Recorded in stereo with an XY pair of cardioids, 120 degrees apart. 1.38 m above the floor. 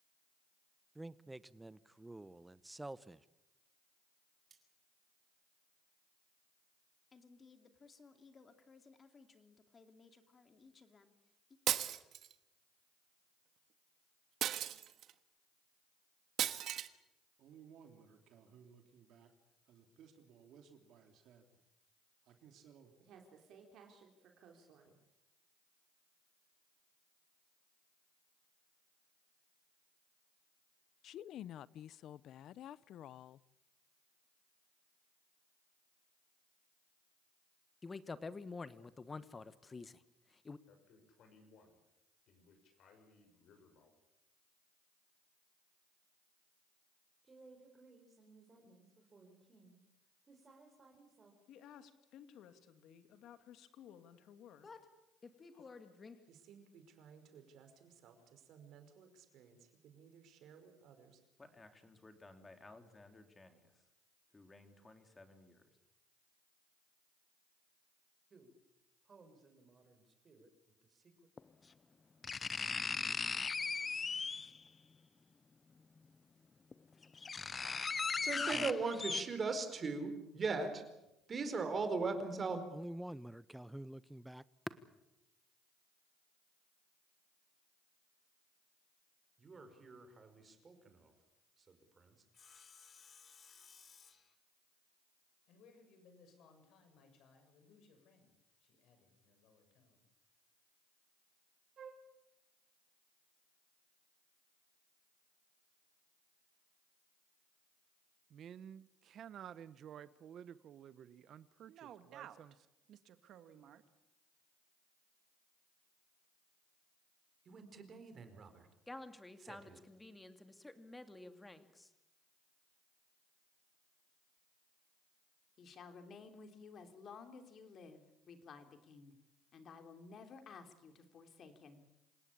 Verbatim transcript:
Drink makes men cruel and selfish. And indeed, the personal ego occurs in every dream to play the major part in each of them. Only one, muttered Calhoun, looking back as a pistol ball whistled by his head. I can settle. It has the same passion for coastline. She may not be so bad after all. He waked up every morning with the one thought of pleasing. It w- Chapter twenty-one, in which I lead Rivermouth. She laid her griefs and resentments before the king, who satisfied himself. He asked interestedly about her school and her work. But if people are to drink, he seemed to be trying to adjust himself to some mental experience he could neither share with others. What actions were done by Alexander Jannaeus, who reigned twenty-seven years? Two poems in the modern spirit with the secret. Since they don't want to shoot us too, yet, these are all the weapons I'll... Only one, muttered Calhoun, looking back. You are here highly spoken of, said the prince. And where have you been this long time, my child, and who's your friend? She added in a lower tone. Men cannot enjoy political liberty unpurchased no by doubt, some... Mister Crow remarked. You went today, then, Robert? Gallantry found its convenience in a certain medley of ranks. He shall remain with you as long as you live, replied the king, and I will never ask you to forsake him.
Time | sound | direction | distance
0.9 | a man speaking | 10° right | 0.8 m
4.5 | cutlery clinking | 35° right | 5 m
7.1 | a woman speaking | 30° left | 2.5 m
11.7 | breaking glass | 65° right | 1.4 m
17.4 | a man speaking | 65° right | 3.5 m
23.0 | a woman speaking | 65° right | 4 m
31.0 | a woman speaking | 60° left | 0.6 m
37.8 | a man speaking | 25° left | 1.2 m
40.7 | a man speaking | 60° left | 6.5 m
47.2 | a woman speaking | 25° right | 5 m
51.5 | a woman speaking | 65° left | 2.5 m
54.6 | a woman speaking | 30° left | 2.5 m
56.3 | a woman speaking | 65° right | 5.5 m
61.4 | a man speaking | 15° left | 3.5 m
68.3 | a man speaking | 35° right | 5.5 m
71.4 | writing | 25° left | 0.6 m
78.2 | a woman speaking | 35° right | 4.5 m
82.7 | a man speaking | 5° right | 0.5 m
84.7 | tapping | straight ahead | 1.2 m
89.4 | a man speaking | 30° right | 5.5 m
92.3 | sawing | 35° left | 2.5 m
95.5 | a man speaking | 65° left | 7 m
101.8 | a flute | 50° right | 5.5 m
108.3 | a man speaking | 55° right | 0.9 m
111.7 | a woman speaking | 60° right | 2 m
117.5 | a man speaking | 40° right | 4 m
118.9 | a woman speaking | 10° left | 2.5 m
125.6 | a woman speaking | 45° left | 3.5 m